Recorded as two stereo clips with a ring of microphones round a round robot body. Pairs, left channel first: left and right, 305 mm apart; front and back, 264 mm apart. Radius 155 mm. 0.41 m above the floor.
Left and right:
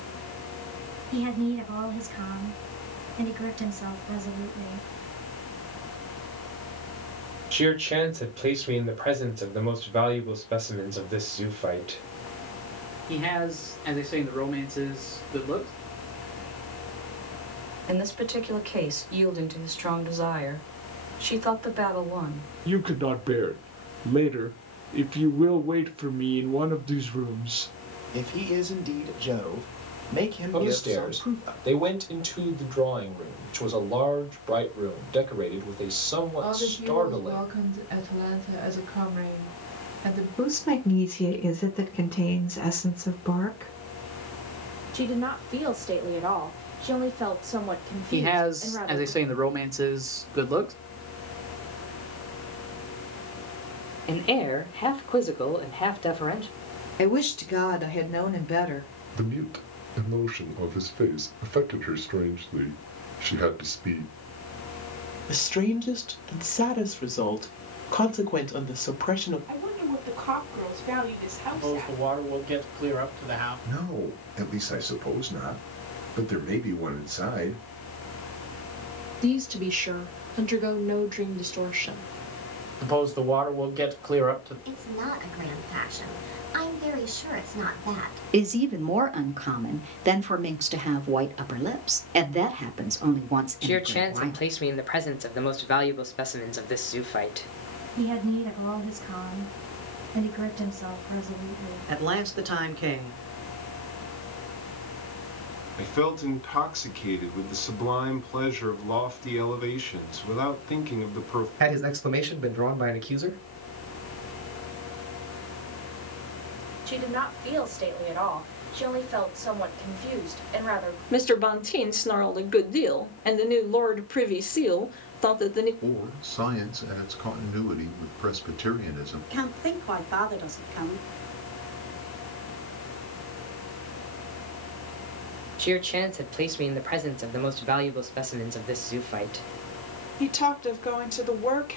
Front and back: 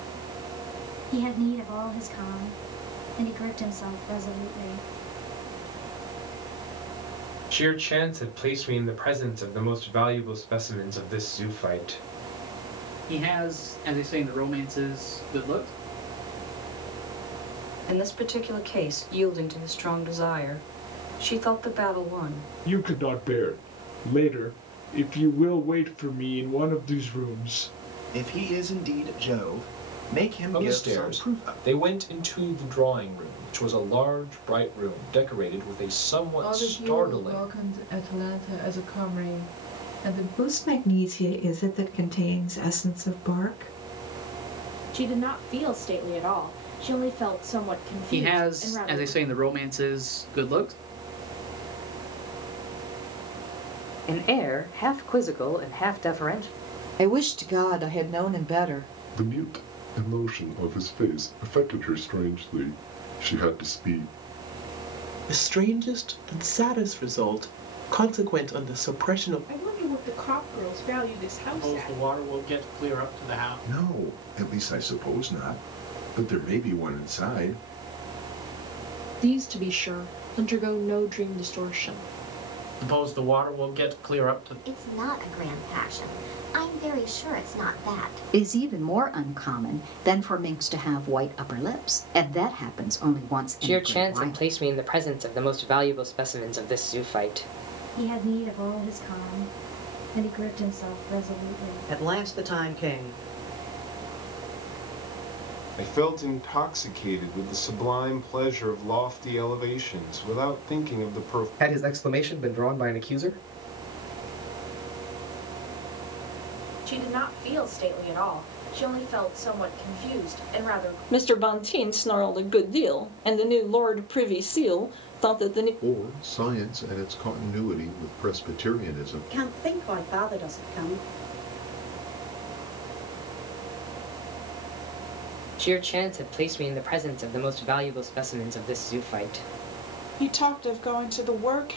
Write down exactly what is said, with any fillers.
He had need of all his calm, and he gripped himself resolutely. Sheer chance had placed me in the presence of the most valuable specimens of this zoophyte. He has, as they say in the romances, good looks. In this particular case, yielding to his strong desire, she thought the battle won. You could not bear it. Later, if you will wait for me in one of these rooms. If he is indeed Jove, make him give some proof of. They went into the drawing room, which was a large, bright room, decorated with a somewhat All the startling... welcomed Atalanta as a comrade. And the whose magnesia is it that contains essence of bark? She did not feel stately at all. She only felt somewhat confused. He has, and rather... as they say in the romances, good looks. An air, half quizzical and half deferential. I wish to God I had known him better. The mute emotion of his face affected her strangely. She had to speak. The strangest and saddest result, consequent on the suppression of... I wonder what the Kopp girls value this house at. Suppose the water will get clear up to the house? No, at least I suppose not. But there may be one inside. These, to be sure, undergo no dream distortion. Suppose the water will get clear up to... It's not a grand passion. I'm very sure it's not that. It is even more uncommon than for minks to have white upper lips, and that happens only once in a great chance while. And placed me in the presence of the most valuable specimens of this zoophyte. He had need of all his calm, and he gripped himself resolutely. At last the time came. I felt intoxicated with the sublime pleasure of lofty elevations, without thinking of the prof... Had his exclamation been drawn by an accuser? She did not feel stately at all. She only felt somewhat confused, and rather... Mister Bonteen snarled a good deal, and the new Lord Privy Seal thought that the... Or science and its continuity with Presbyterianism. Can't think why Father doesn't come. Sheer chance had placed me in the presence of the most valuable specimens of this zoophyte. He talked of going to the work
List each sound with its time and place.
1.1 s a woman speaking: 145° right, 4 m
7.5 s a man speaking: 155° right, 1.9 m
13.1 s a man speaking: 175° left, 1.6 m
17.9 s a woman speaking: 155° right, 3 m
22.7 s a man speaking: 35° right, 1.0 m
28.1 s a man speaking: 165° right, 2.0 m
30.5 s a man speaking: 160° right, 2.5 m
36.4 s a woman speaking: 120° right, 2.5 m
40.4 s a woman speaking: 10° left, 1.1 m
44.9 s a woman speaking: 150° right, 1.2 m
48.1 s a man speaking: 165° right, 0.9 m
54.1 s a man speaking: 55° left, 0.9 m
57.0 s a woman speaking: 120° left, 0.9 m
59.1 s a man speaking: 140° right, 1.5 m
65.3 s a woman speaking: 145° left, 1.6 m
69.5 s a woman speaking: 115° right, 2.5 m
71.5 s a man speaking: 150° right, 3 m
73.7 s a man speaking: 145° right, 1.9 m
79.2 s a woman speaking: 135° right, 1.4 m
82.8 s a man speaking: 165° right, 2.5 m
84.7 s a woman speaking: 150° right, 4 m
88.3 s a woman speaking: 125° right, 0.8 m
93.6 s a man speaking: 115° left, 1.1 m
98.0 s a woman speaking: 135° right, 3 m
101.9 s a man speaking: 105° right, 1.0 m
105.8 s a man speaking: 75° left, 1.7 m
111.6 s a man speaking: 130° right, 2 m
116.9 s a woman speaking: 145° right, 3 m
121.1 s a woman speaking: 55° left, 0.8 m
125.8 s a man speaking: 130° right, 4 m
129.3 s a woman speaking: 120° right, 1.4 m
135.6 s a man speaking: 130° right, 1.1 m
140.2 s a woman speaking: 50° left, 1.0 m